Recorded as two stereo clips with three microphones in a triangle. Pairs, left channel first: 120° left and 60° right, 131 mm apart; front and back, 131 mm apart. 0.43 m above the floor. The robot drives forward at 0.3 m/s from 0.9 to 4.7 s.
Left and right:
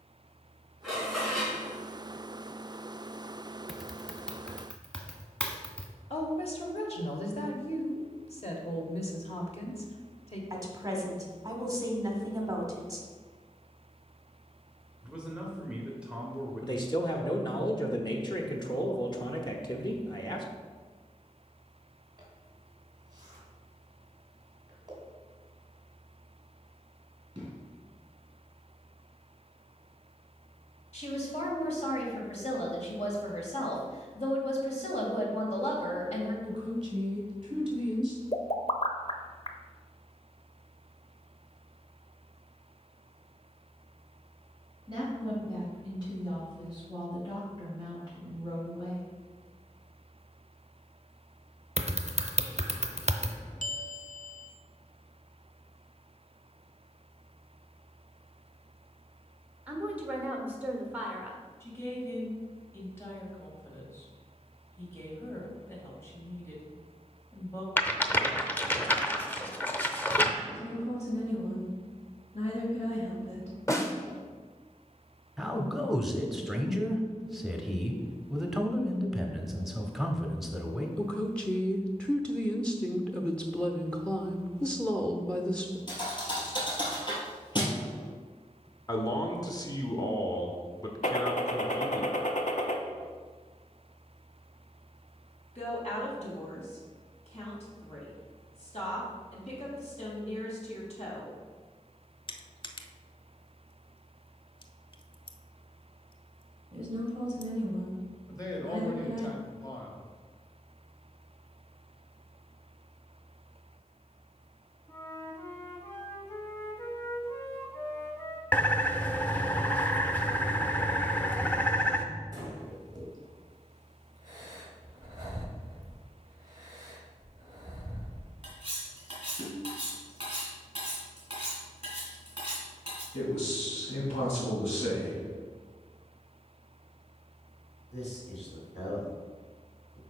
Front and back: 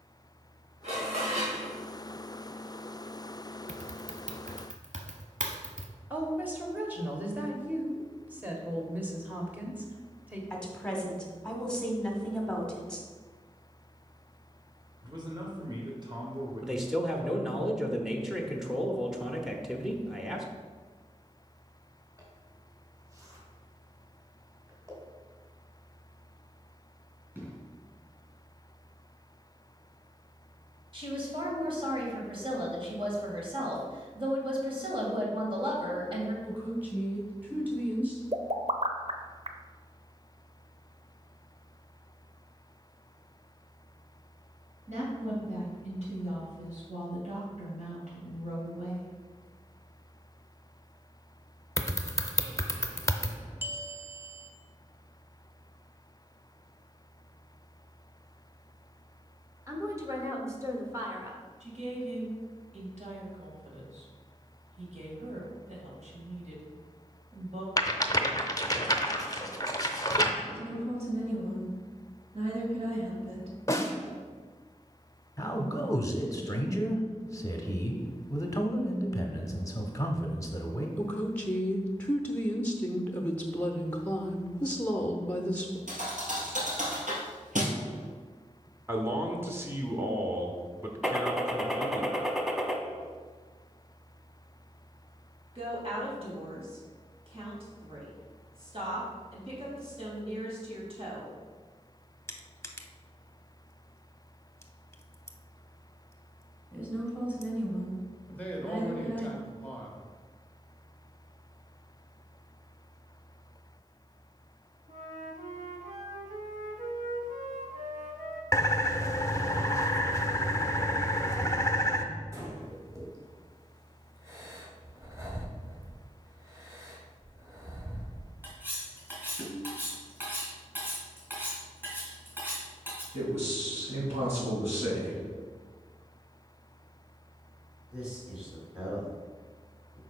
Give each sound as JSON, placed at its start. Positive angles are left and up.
{"t": 0.8, "sound": "dishes clattering", "azimuth_deg": -150, "distance_m": 3.0}
{"t": 3.7, "sound": "typing on a keyboard", "azimuth_deg": -150, "distance_m": 0.6}
{"t": 6.1, "sound": "a woman speaking", "azimuth_deg": 110, "distance_m": 1.4}
{"t": 10.5, "sound": "a woman speaking", "azimuth_deg": -75, "distance_m": 1.3}
{"t": 15.0, "sound": "a man speaking", "azimuth_deg": -140, "distance_m": 1.2}
{"t": 16.6, "sound": "a man speaking", "azimuth_deg": 95, "distance_m": 1.0}
{"t": 22.2, "sound": "a zipper", "azimuth_deg": -115, "distance_m": 2.0}
{"t": 27.4, "sound": "an explosion", "azimuth_deg": -105, "distance_m": 2.5}
{"t": 30.9, "sound": "a woman speaking", "azimuth_deg": 140, "distance_m": 2.0}
{"t": 36.4, "sound": "a woman speaking", "azimuth_deg": -105, "distance_m": 2.5}
{"t": 38.3, "sound": "a pop", "azimuth_deg": 155, "distance_m": 0.6}
{"t": 44.9, "sound": "a woman speaking", "azimuth_deg": 170, "distance_m": 2.5}
{"t": 51.8, "sound": "typing on a keyboard", "azimuth_deg": -65, "distance_m": 0.7}
{"t": 53.6, "sound": "a bell", "azimuth_deg": 110, "distance_m": 0.6}
{"t": 59.7, "sound": "a woman speaking", "azimuth_deg": -130, "distance_m": 1.5}
{"t": 61.6, "sound": "a woman speaking", "azimuth_deg": -170, "distance_m": 2.5}
{"t": 67.8, "sound": "a rattle", "azimuth_deg": 50, "distance_m": 0.7}
{"t": 70.4, "sound": "a woman speaking", "azimuth_deg": 150, "distance_m": 3.0}
{"t": 73.7, "sound": "a snare drum", "azimuth_deg": 60, "distance_m": 0.8}
{"t": 75.4, "sound": "a man speaking", "azimuth_deg": 25, "distance_m": 0.9}
{"t": 81.0, "sound": "a woman speaking", "azimuth_deg": 55, "distance_m": 0.7}
{"t": 85.9, "sound": "a thud", "azimuth_deg": 175, "distance_m": 2.5}
{"t": 88.9, "sound": "a man speaking", "azimuth_deg": 135, "distance_m": 1.0}
{"t": 91.0, "sound": "a gunshot", "azimuth_deg": 95, "distance_m": 0.8}
{"t": 95.5, "sound": "a woman speaking", "azimuth_deg": 145, "distance_m": 3.0}
{"t": 102.3, "sound": "crushing", "azimuth_deg": 70, "distance_m": 0.6}
{"t": 106.7, "sound": "a woman speaking", "azimuth_deg": -100, "distance_m": 2.5}
{"t": 108.3, "sound": "a man speaking", "azimuth_deg": 75, "distance_m": 1.6}
{"t": 114.9, "sound": "a flute", "azimuth_deg": -170, "distance_m": 1.3}
{"t": 118.5, "sound": "a bird", "azimuth_deg": 50, "distance_m": 0.5}
{"t": 122.3, "sound": "breathing", "azimuth_deg": -115, "distance_m": 1.7}
{"t": 128.4, "sound": "cutlery clinking", "azimuth_deg": -105, "distance_m": 2.5}
{"t": 133.1, "sound": "a man speaking", "azimuth_deg": 155, "distance_m": 2.5}
{"t": 137.9, "sound": "a man speaking", "azimuth_deg": 110, "distance_m": 2.0}